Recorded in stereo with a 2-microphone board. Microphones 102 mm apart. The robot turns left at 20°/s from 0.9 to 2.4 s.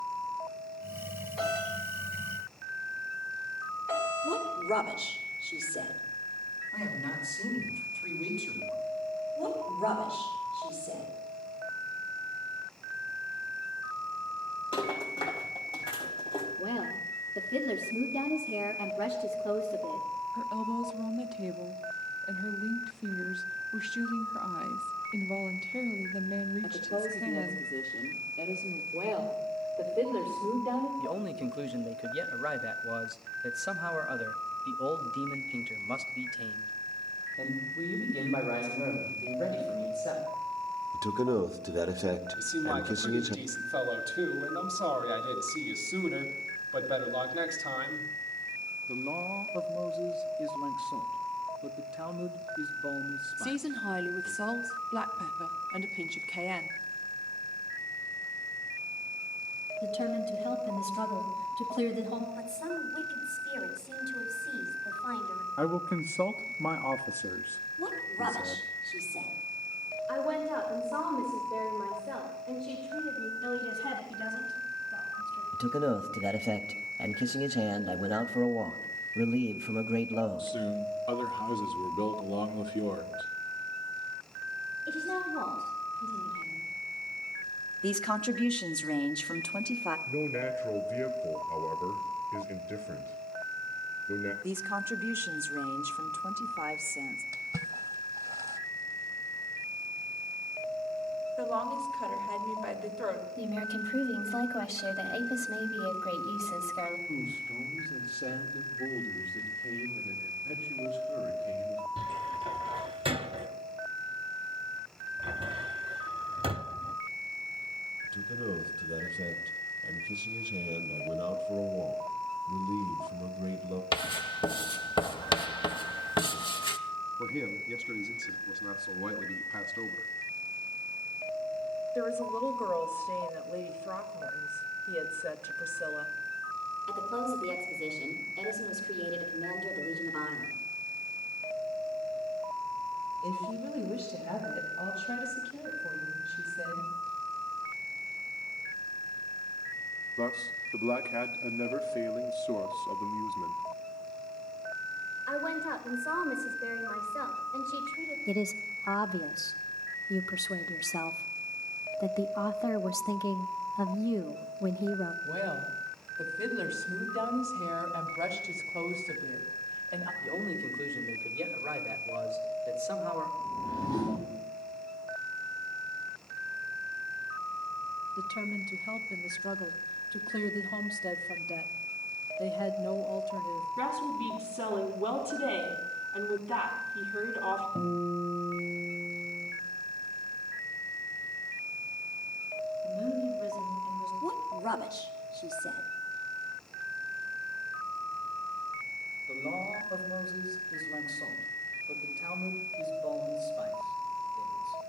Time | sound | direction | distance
1.4 | a doorbell | centre (ahead or behind) | 7 m
4.2 | a woman speaking | 65° left (ahead or behind) | 2 m
6.7 | a man speaking | 80° left | 7 m
9.4 | a woman speaking | 75° left (ahead or behind) | 4.5 m
14.7 | a rattle | 60° left (ahead or behind) | 3.5 m
16.6 | a woman speaking | 65° left (ahead or behind) | 1.4 m
20.3 | a woman speaking | 5° right (ahead or behind) | 0.8 m
26.6 | a woman speaking | 40° left (ahead or behind) | 1.4 m
28.9 | a woman speaking | 20° right (ahead or behind) | 2 m
31.0 | a man speaking | 5° right (ahead or behind) | 0.8 m
37.4 | a man speaking | 45° left (ahead or behind) | 3.5 m
40.9 | a man speaking | 35° right (ahead or behind) | 0.7 m
42.4 | a man speaking | 35° right (ahead or behind) | 1.8 m
48.9 | a man speaking | 10° right (ahead or behind) | 0.6 m
53.4 | a woman speaking | 5° right (ahead or behind) | 0.7 m
59.8 | a woman speaking | 75° left (ahead or behind) | 3.5 m
62.4 | a woman speaking | 40° left (ahead or behind) | 2.5 m
65.6 | a man speaking | 20° left (ahead or behind) | 0.6 m
67.8 | a woman speaking | 75° left (ahead or behind) | 4.5 m
70.1 | a woman speaking | 5° left (ahead or behind) | 3 m
73.4 | a woman speaking | 50° left (ahead or behind) | 6 m
75.5 | a man speaking | 10° right (ahead or behind) | 0.8 m
80.4 | a man speaking | 50° left (ahead or behind) | 1.2 m
84.9 | a woman speaking | 70° left (ahead or behind) | 4 m
87.8 | a woman speaking | 10° left (ahead or behind) | 0.9 m
90.1 | a man speaking | 30° left (ahead or behind) | 2 m
94.4 | a woman speaking | 25° right (ahead or behind) | 0.6 m
97.3 | a splash | 30° right (ahead or behind) | 0.6 m
101.4 | a woman speaking | centre (ahead or behind) | 3.5 m
103.4 | a woman speaking | 30° left (ahead or behind) | 1.5 m
107.1 | a man speaking | 65° left (ahead or behind) | 1.9 m
112.0 | a cupboard door | 65° right (ahead or behind) | 0.5 m
118.0 | a man speaking | 50° right (ahead or behind) | 2.5 m
123.9 | writing | 50° left (ahead or behind) | 0.6 m
127.2 | a man speaking | 5° right (ahead or behind) | 1.2 m
131.9 | a woman speaking | 25° left (ahead or behind) | 1.1 m
136.9 | a woman speaking | 5° right (ahead or behind) | 6.5 m
143.2 | a woman speaking | 80° left | 3 m
150.2 | a man speaking | 40° left (ahead or behind) | 0.8 m
155.3 | a woman speaking | 30° left (ahead or behind) | 3 m
158.3 | a woman speaking | 35° left (ahead or behind) | 0.7 m
165.2 | a woman speaking | 35° right (ahead or behind) | 3 m
170.2 | a man speaking | 25° right (ahead or behind) | 2 m
173.4 | a whoosh | 45° left (ahead or behind) | 5.5 m
178.2 | a woman speaking | 40° left (ahead or behind) | 1.1 m
183.8 | a woman speaking | 80° left | 5.5 m
187.8 | a guitar | 35° right (ahead or behind) | 3 m
192.8 | a woman speaking | 60° left (ahead or behind) | 5.5 m
194.2 | a woman speaking | 40° left (ahead or behind) | 1.1 m
199.3 | a man speaking | 45° left (ahead or behind) | 4 m